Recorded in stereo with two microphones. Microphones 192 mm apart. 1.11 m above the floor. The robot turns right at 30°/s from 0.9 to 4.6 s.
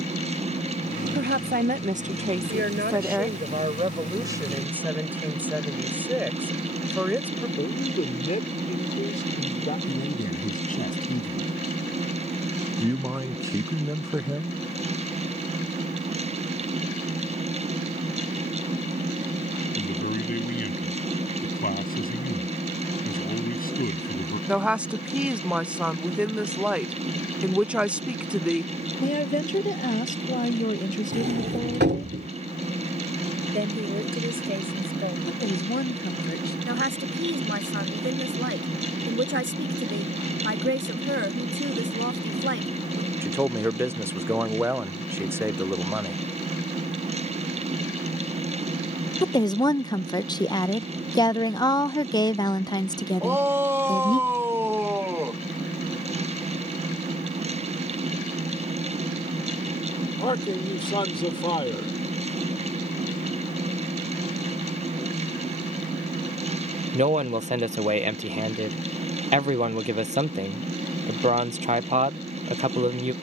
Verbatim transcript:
Perhaps I met Mister Tracy, we are not said ashamed Eric. of our revolution in seventeen seventy-six. For its purpose, the neck increase got laid in his chest heaving. Do you mind keeping them for him? From the very day we entered, the class as a unit has always stood for the virtue. Thou hast appeased my son within this light, in which I speak to thee. May I venture to ask why you're interested in authority? Then he lifted his face and spoke. There is one comfort. Thou hast appeased my son within this light, in which I speak to thee, by grace of her who to this lofty flight. She told me her business was going well and she had saved a little money. But there's one comfort, she added, gathering all her gay valentines together. Oh! Hearken, you sons of fire. No one will send us away empty-handed. Everyone will give us something. A bronze tripod, a couple of mute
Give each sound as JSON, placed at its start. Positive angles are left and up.
{"t": 1.1, "sound": "a woman speaking", "azimuth_deg": -70}
{"t": 2.5, "sound": "a woman speaking", "azimuth_deg": -70}
{"t": 7.6, "sound": "a man speaking", "side_deg": 40}
{"t": 9.9, "sound": "a man speaking", "side_deg": 45}
{"t": 12.8, "sound": "a man speaking", "side_deg": -15}
{"t": 19.8, "sound": "a man speaking", "side_deg": 50}
{"t": 24.5, "sound": "a woman speaking", "side_deg": -5}
{"t": 29.0, "sound": "a woman speaking", "side_deg": 40}
{"t": 31.1, "sound": "a sliding door", "side_deg": -65}
{"t": 33.5, "sound": "a woman speaking", "side_deg": -50}
{"t": 35.3, "sound": "a woman speaking", "side_deg": 55}
{"t": 36.7, "sound": "a woman speaking", "side_deg": -75}
{"t": 43.2, "sound": "a man speaking", "side_deg": -15}
{"t": 49.2, "sound": "a woman speaking", "side_deg": 20}
{"t": 53.2, "sound": "a shout", "side_deg": -15}
{"t": 60.2, "sound": "a man speaking", "side_deg": 30}
{"t": 66.9, "sound": "a man speaking", "side_deg": -40}